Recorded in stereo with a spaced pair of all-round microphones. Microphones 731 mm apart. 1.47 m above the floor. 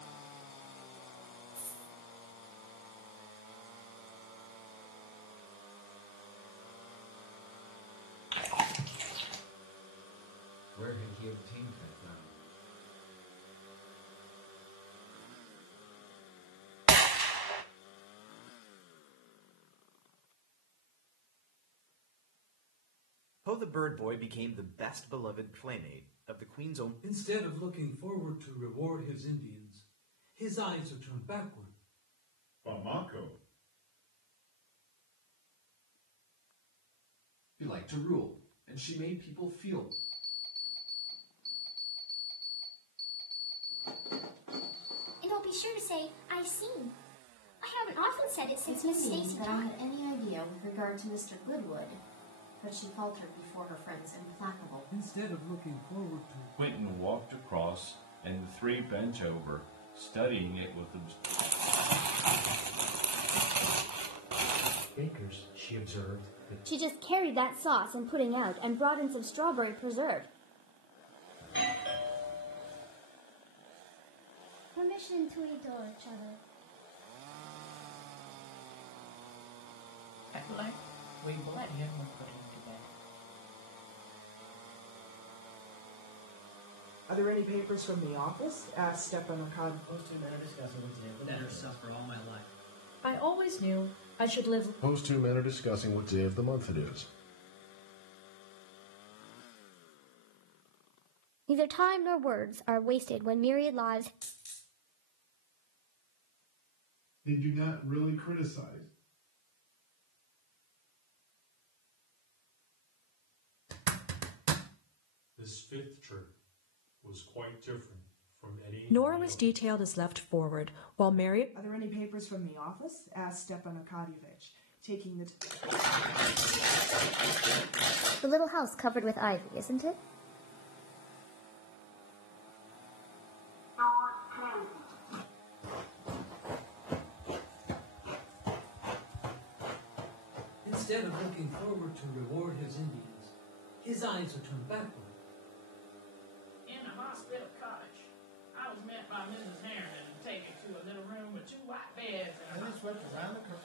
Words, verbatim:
Where had he obtained that gun? Poe the Bird Boy became the best beloved playmate of the Queen's own... Instead of looking forward to reward his Indians, his eyes are turned backward. Bamako. She liked to rule, and she made people feel... And I'll be sure to say, I've seen. I haven't often said it since Miss Stacy died. I had any idea with regard to Mister Goodwood. But she faltered before her friend's implacable. Instead of looking forward to... Quentin walked across, and the three bent over, studying it with them. Bakers, she observed. That she just carried that sauce and pudding out, and brought in some strawberry preserve. Permission to adore each other. At length, we bled him with pudding. Are there any papers from the office? asked Stepan Arcad. Never suffer all my life. I always knew I should live. Those two men are discussing what day of the month it is. Neither time nor words are wasted when myriad lives. They do not really criticize. This fifth trip was quite different from any... Nora was detailed as left forward, while Mary... Are there any papers from the office? asked Stepan Arkadyevich, taking the... T the little house covered with ivy, isn't it? Instead of looking forward to reward his Indians, his eyes are turned backward. Hospital cottage. I was met by Missus Harriman and taken to a little room with two white beds and...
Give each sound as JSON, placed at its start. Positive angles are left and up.
{"t": 1.6, "sound": "a dropped coin", "side_deg": 80, "distance_m": 4.5}
{"t": 8.3, "sound": "chewing", "side_deg": -10, "distance_m": 1.3}
{"t": 10.8, "sound": "a man speaking", "side_deg": 85, "distance_m": 5.0}
{"t": 16.9, "sound": "a gunshot", "side_deg": -35, "distance_m": 0.7}
{"t": 23.5, "sound": "a man speaking", "side_deg": -75, "distance_m": 1.2}
{"t": 27.0, "sound": "a man speaking", "side_deg": 80, "distance_m": 4.0}
{"t": 32.6, "sound": "a man speaking", "side_deg": 80, "distance_m": 4.5}
{"t": 37.6, "sound": "a man speaking", "side_deg": 35, "distance_m": 3.0}
{"t": 39.9, "sound": "an alarm clock", "side_deg": -25, "distance_m": 1.8}
{"t": 45.2, "sound": "a woman speaking", "side_deg": 30, "distance_m": 1.3}
{"t": 48.7, "sound": "a woman speaking", "side_deg": 35, "distance_m": 2.5}
{"t": 54.9, "sound": "a man speaking", "side_deg": 25, "distance_m": 1.5}
{"t": 56.6, "sound": "a man speaking", "side_deg": -40, "distance_m": 1.2}
{"t": 61.2, "sound": "crumpling", "side_deg": -35, "distance_m": 1.0}
{"t": 65.0, "sound": "a man speaking", "side_deg": 80, "distance_m": 3.0}
{"t": 66.7, "sound": "a woman speaking", "side_deg": -10, "distance_m": 0.8}
{"t": 71.4, "sound": "a doorbell", "side_deg": 15, "distance_m": 2.0}
{"t": 74.8, "sound": "a woman speaking", "side_deg": -40, "distance_m": 0.9}
{"t": 80.3, "sound": "a woman speaking", "side_deg": 45, "distance_m": 1.8}
{"t": 87.1, "sound": "a woman speaking", "side_deg": -80, "distance_m": 1.5}
{"t": 89.9, "sound": "a man speaking", "side_deg": 65, "distance_m": 4.0}
{"t": 91.3, "sound": "a man speaking", "side_deg": 20, "distance_m": 2.5}
{"t": 93.0, "sound": "a woman speaking", "side_deg": 65, "distance_m": 1.1}
{"t": 94.8, "sound": "a man speaking", "side_deg": 55, "distance_m": 1.0}
{"t": 101.5, "sound": "a woman speaking", "side_deg": -60, "distance_m": 0.5}
{"t": 104.2, "sound": "a dropped coin", "side_deg": 50, "distance_m": 2.5}
{"t": 107.2, "sound": "a man speaking", "side_deg": 60, "distance_m": 5.0}
{"t": 113.7, "sound": "a zipper", "side_deg": -65, "distance_m": 1.1}
{"t": 115.4, "sound": "a man speaking", "side_deg": 80, "distance_m": 4.0}
{"t": 118.9, "sound": "a woman speaking", "side_deg": 70, "distance_m": 0.6}
{"t": 121.5, "sound": "a woman speaking", "side_deg": 25, "distance_m": 1.5}
{"t": 125.4, "sound": "crumpling", "side_deg": 60, "distance_m": 5.0}
{"t": 128.2, "sound": "a woman speaking", "side_deg": 5, "distance_m": 0.5}
{"t": 133.8, "sound": "a sliding door", "side_deg": 25, "distance_m": 0.9}
{"t": 135.6, "sound": "running footsteps", "side_deg": -10, "distance_m": 2.5}
{"t": 140.7, "sound": "a man speaking", "side_deg": 65, "distance_m": 5.0}
{"t": 146.7, "sound": "a woman speaking", "side_deg": 55, "distance_m": 3.5}
{"t": 152.5, "sound": "a man speaking", "side_deg": -50, "distance_m": 2.5}